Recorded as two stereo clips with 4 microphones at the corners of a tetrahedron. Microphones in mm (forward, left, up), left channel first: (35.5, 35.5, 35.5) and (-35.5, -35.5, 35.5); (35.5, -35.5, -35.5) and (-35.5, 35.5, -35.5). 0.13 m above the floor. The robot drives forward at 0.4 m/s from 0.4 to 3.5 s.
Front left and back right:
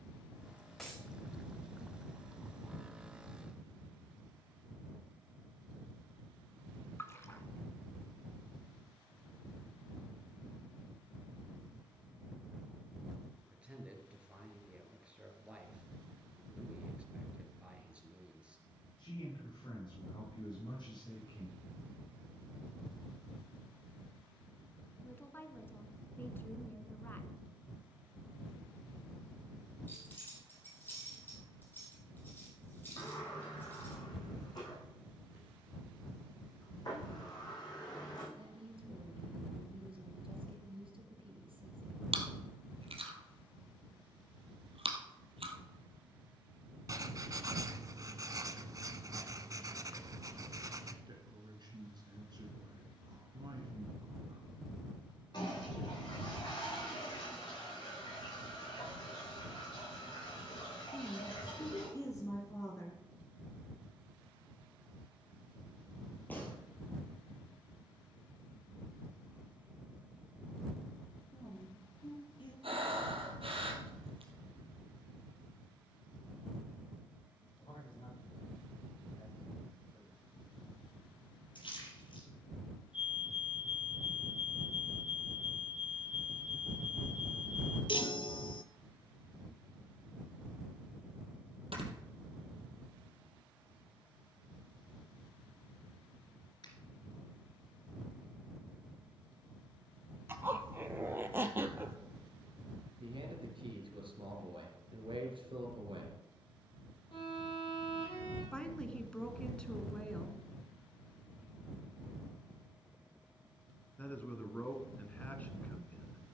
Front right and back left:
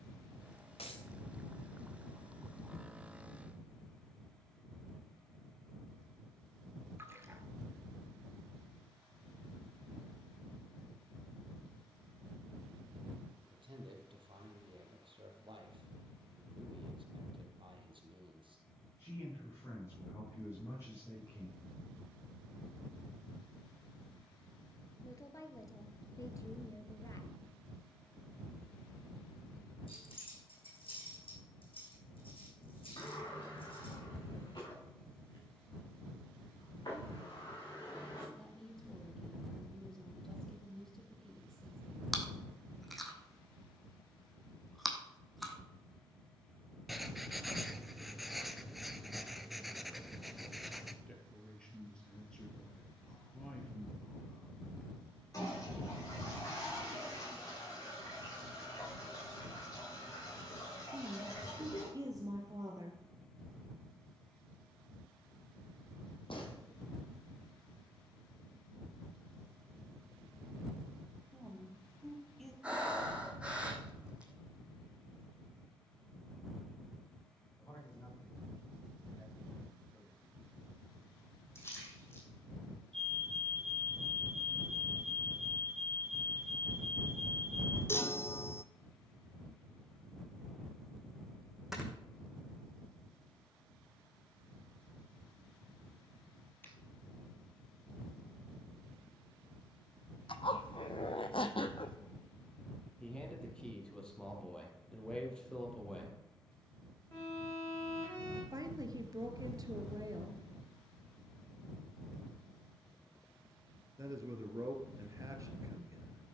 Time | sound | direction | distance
0.8 | a dropped coin | 40° right | 2.5 m
7.0 | a splash | 90° left | 1.4 m
13.4 | a man speaking | 150° left | 3 m
19.0 | a man speaking | 10° left | 6.5 m
25.0 | a woman speaking | 10° right | 1.4 m
29.9 | keys jangling | 25° right | 4 m
33.0 | a sliding door | straight ahead | 5.5 m
38.4 | a woman speaking | 130° right | 3.5 m
42.1 | chewing | 135° right | 1.9 m
46.9 | writing | 135° right | 0.9 m
51.1 | a man speaking | 125° right | 1.9 m
55.3 | a toilet flushing | 10° left | 8.5 m
60.9 | a woman speaking | 95° left | 1.8 m
66.3 | a gunshot | 25° right | 3 m
71.3 | a woman speaking | 40° left | 3 m
72.6 | breathing | 145° right | 2.5 m
77.6 | a man speaking | 15° left | 7 m
81.5 | a splash | 20° left | 4.5 m
82.9 | a fire alarm | 35° left | 5.5 m
87.9 | a chime | 20° left | 0.7 m
91.7 | snoring | 140° right | 3.5 m
96.6 | a finger snap | 20° left | 2.5 m
100.3 | a zipper | 70° right | 1.1 m
103.0 | a man speaking | 125° right | 3.5 m
107.1 | a violin | 20° left | 5.5 m
108.5 | a woman speaking | 120° left | 1.5 m
114.0 | a man speaking | 110° left | 1.6 m